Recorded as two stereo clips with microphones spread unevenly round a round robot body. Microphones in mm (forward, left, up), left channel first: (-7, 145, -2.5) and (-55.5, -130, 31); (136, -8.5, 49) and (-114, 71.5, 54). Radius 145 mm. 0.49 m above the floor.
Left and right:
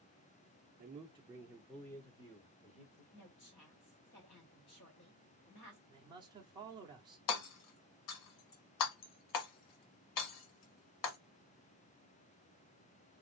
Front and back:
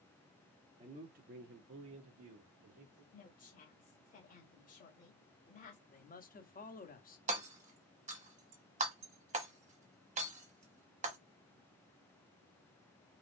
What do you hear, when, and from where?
0.8 s a man speaking: 140° right, 0.7 m; by 3.0 s 140° left, 1.5 m
3.1 s a woman speaking: 25° left, 2 m
5.9 s a man speaking: 25° right, 1.1 m
7.3 s hammering: 100° left, 1.2 m